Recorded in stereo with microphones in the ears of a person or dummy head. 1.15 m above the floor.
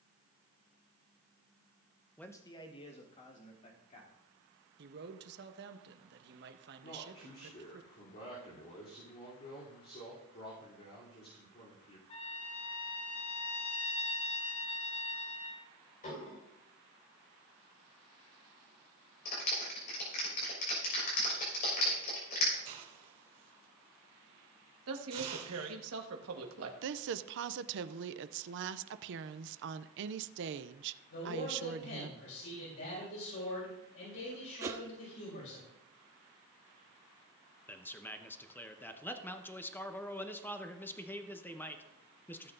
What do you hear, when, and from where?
2.2 s a man speaking: 5° left (ahead or behind), 0.8 m; by 4.1 s 40° left (ahead or behind), 3 m
4.8 s a man speaking: 55° right (ahead or behind), 0.9 m
6.8 s a man speaking: 45° left (ahead or behind), 3.5 m
12.1 s a trumpet: 35° left (ahead or behind), 1.1 m
16.0 s dishes clattering: 40° left (ahead or behind), 6 m
19.2 s a clap: 45° left (ahead or behind), 5 m
22.6 s a hiss: 35° right (ahead or behind), 1.1 m
24.9 s a woman speaking: 75° right (ahead or behind), 1.5 m
26.8 s a woman speaking: 60° right (ahead or behind), 0.5 m
31.1 s a man speaking: 65° left (ahead or behind), 5.5 m
34.6 s a whoosh: 15° right (ahead or behind), 0.7 m
37.7 s a man speaking: 10° left (ahead or behind), 0.7 m